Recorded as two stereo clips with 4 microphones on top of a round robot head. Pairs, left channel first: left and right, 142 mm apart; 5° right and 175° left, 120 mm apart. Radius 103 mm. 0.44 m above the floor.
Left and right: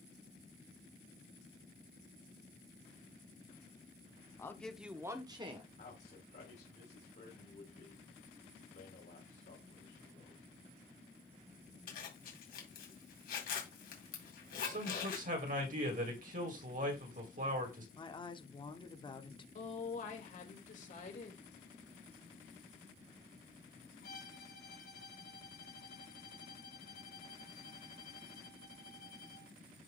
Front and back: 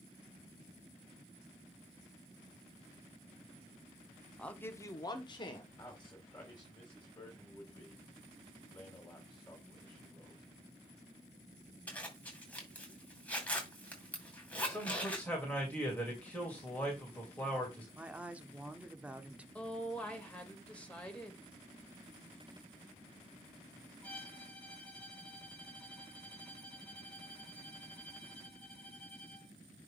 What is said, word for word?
I'll give you one chance. How surprised Missus Burton would be playing a lot of stuff where she goes. Some cooks have an idea that it kills the life of the flour to... My eyes wandered about into... Oh, I hadn't decided.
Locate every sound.
4.4 s a man speaking: 65° left, 1.0 m; by 5.7 s 45° right, 1.6 m
5.8 s a man speaking: 60° left, 2.5 m
11.9 s a zipper: 70° left, 2.5 m
14.7 s a man speaking: 85° right, 2.5 m
17.9 s a woman speaking: 100° left, 1.0 m
19.6 s a woman speaking: 70° left, 2.5 m
24.0 s a violin: 75° left, 4 m